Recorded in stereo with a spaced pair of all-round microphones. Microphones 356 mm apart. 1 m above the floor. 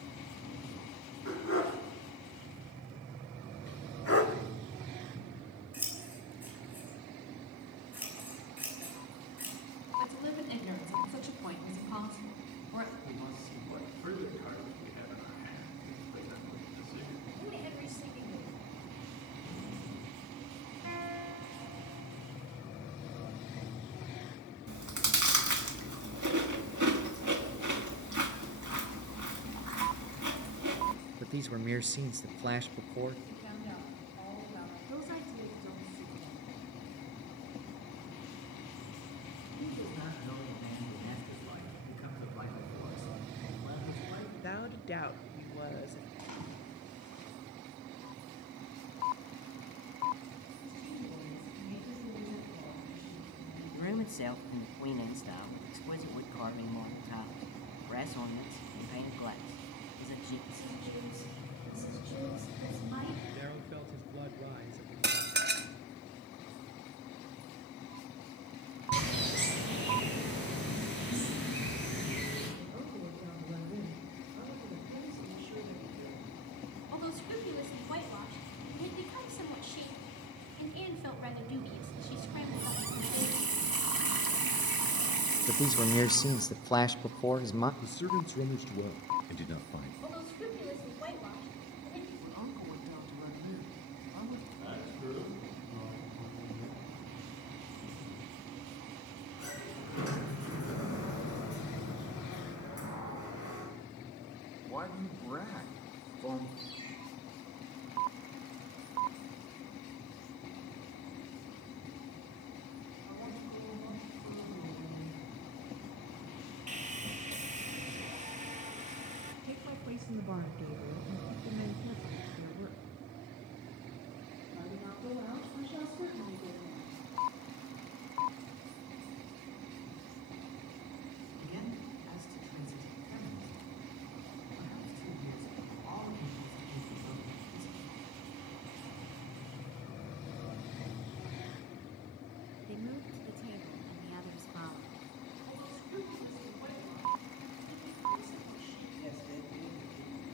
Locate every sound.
1.2 s a dog barking: 40° left (ahead or behind), 3 m
5.2 s scissors: 5° right (ahead or behind), 6.5 m
10.0 s a woman speaking: 70° left (ahead or behind), 3 m
13.0 s a man speaking: 65° right (ahead or behind), 7 m
17.3 s a woman speaking: 25° right (ahead or behind), 3 m
19.4 s an explosion: 10° right (ahead or behind), 9.5 m
20.8 s a guitar: 40° right (ahead or behind), 6 m
24.7 s chewing: 55° right (ahead or behind), 1.6 m
31.2 s a man speaking: 30° right (ahead or behind), 0.5 m
33.3 s a woman speaking: 15° left (ahead or behind), 4.5 m
34.9 s a woman speaking: 55° right (ahead or behind), 1.9 m
39.6 s a man speaking: 65° left (ahead or behind), 2.5 m
44.4 s a woman speaking: 30° left (ahead or behind), 0.6 m
46.2 s a splash: 65° left (ahead or behind), 2 m
50.6 s a woman speaking: 25° right (ahead or behind), 8.5 m
53.7 s a man speaking: 80° left, 0.9 m
60.5 s a woman speaking: 55° right (ahead or behind), 3.5 m
63.3 s a man speaking: 30° right (ahead or behind), 0.6 m
65.0 s dishes clattering: 30° right (ahead or behind), 0.9 m
68.9 s a bird: 30° left (ahead or behind), 7.5 m
72.6 s a man speaking: 25° right (ahead or behind), 3 m
74.9 s a woman speaking: 55° right (ahead or behind), 5 m
76.9 s a woman speaking: 75° left (ahead or behind), 2.5 m
82.3 s a running tap: 75° right (ahead or behind), 0.8 m
85.5 s a man speaking: 10° left (ahead or behind), 0.6 m
87.8 s a man speaking: 30° left (ahead or behind), 0.6 m
90.0 s a woman speaking: 5° left (ahead or behind), 4 m
92.2 s a man speaking: 80° right, 1.5 m
94.5 s a man speaking: 15° right (ahead or behind), 6.5 m
99.4 s a sliding door: 40° left (ahead or behind), 5.5 m
104.7 s a man speaking: 5° left (ahead or behind), 1.7 m
106.6 s a ringtone: 15° left (ahead or behind), 7.5 m
113.1 s a woman speaking: 75° left (ahead or behind), 4 m
116.7 s sawing: 20° right (ahead or behind), 0.8 m
119.4 s a woman speaking: 45° right (ahead or behind), 0.8 m
124.5 s a woman speaking: 15° right (ahead or behind), 3 m
131.4 s a man speaking: 80° right, 4 m
142.7 s a woman speaking: 40° right (ahead or behind), 0.9 m
145.5 s a woman speaking: 80° right, 5 m
149.0 s a man speaking: 25° left (ahead or behind), 2 m